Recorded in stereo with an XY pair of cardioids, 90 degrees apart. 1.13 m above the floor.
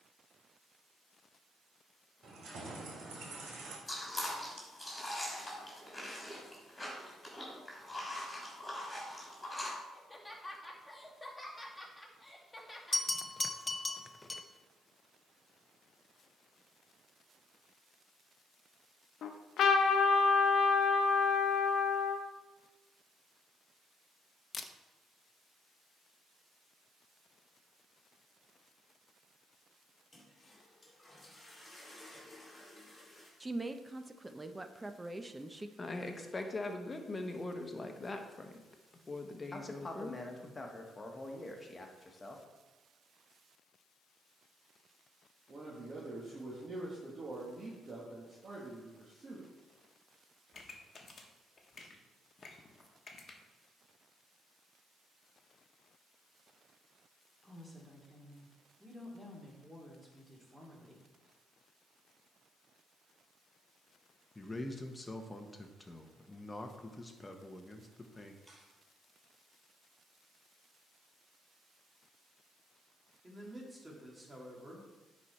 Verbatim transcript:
She made consequently what preparation she... I expect to have a good many orders like that, Frank, before the day's over. How could Papa manage without her for a whole year, she asked herself. One of the others, who was nearest the door, leaped up and started in pursuit. Oh, said D'Artagnan, we don't now make war as we did formerly. He raised himself on tiptoe and knocked with his pebble against the pane. In the midst of this, however,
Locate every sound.
2.2 s keys jangling: 60° right, 3 m; by 3.8 s 55° right, 1.9 m
3.9 s chewing: 20° left, 3 m
9.9 s laughter: 10° left, 2.5 m
12.9 s a bell: 25° left, 0.7 m
19.2 s a trumpet: 70° left, 0.8 m
24.5 s a camera shutter: 40° left, 0.7 m
30.1 s a toilet flushing: 20° left, 2.5 m
33.4 s a woman speaking: 20° right, 0.6 m
35.8 s a woman speaking: 30° left, 1.1 m
39.5 s a man speaking: 30° left, 1.5 m
45.5 s a man speaking: 40° right, 1.8 m
50.5 s a pop: 45° left, 1.3 m
57.4 s a woman speaking: 10° right, 2.5 m
64.3 s a man speaking: 20° left, 0.9 m
68.5 s a camera shutter: 25° right, 4 m
73.2 s a man speaking: 20° right, 2.5 m